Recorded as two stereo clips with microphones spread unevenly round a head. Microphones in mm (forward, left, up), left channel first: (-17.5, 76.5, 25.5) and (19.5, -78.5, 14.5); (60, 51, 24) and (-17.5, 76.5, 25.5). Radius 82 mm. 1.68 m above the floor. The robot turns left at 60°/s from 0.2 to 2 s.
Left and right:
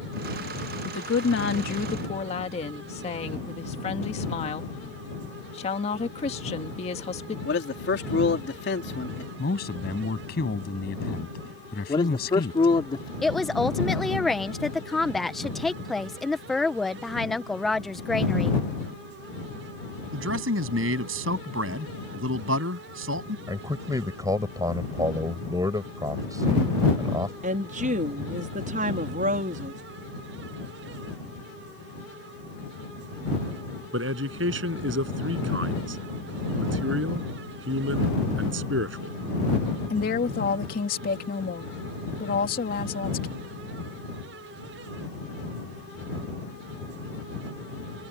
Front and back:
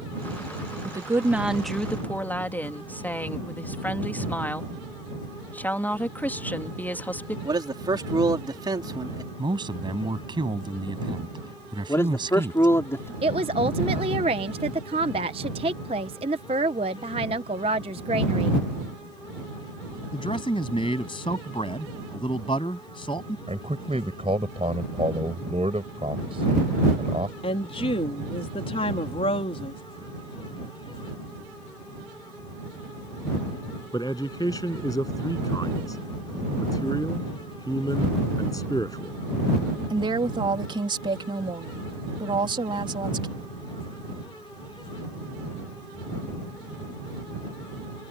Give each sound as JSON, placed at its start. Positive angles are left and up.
{"t": 0.8, "sound": "a woman speaking", "azimuth_deg": 120}
{"t": 7.5, "sound": "a man speaking", "azimuth_deg": 125}
{"t": 9.4, "sound": "a man speaking", "azimuth_deg": 135}
{"t": 11.9, "sound": "a man speaking", "azimuth_deg": 40}
{"t": 13.2, "sound": "a woman speaking", "azimuth_deg": -170}
{"t": 20.1, "sound": "a man speaking", "azimuth_deg": -75}
{"t": 23.5, "sound": "a man speaking", "azimuth_deg": -150}
{"t": 27.4, "sound": "a woman speaking", "azimuth_deg": -30}
{"t": 33.9, "sound": "a man speaking", "azimuth_deg": -85}
{"t": 39.9, "sound": "a woman speaking", "azimuth_deg": 140}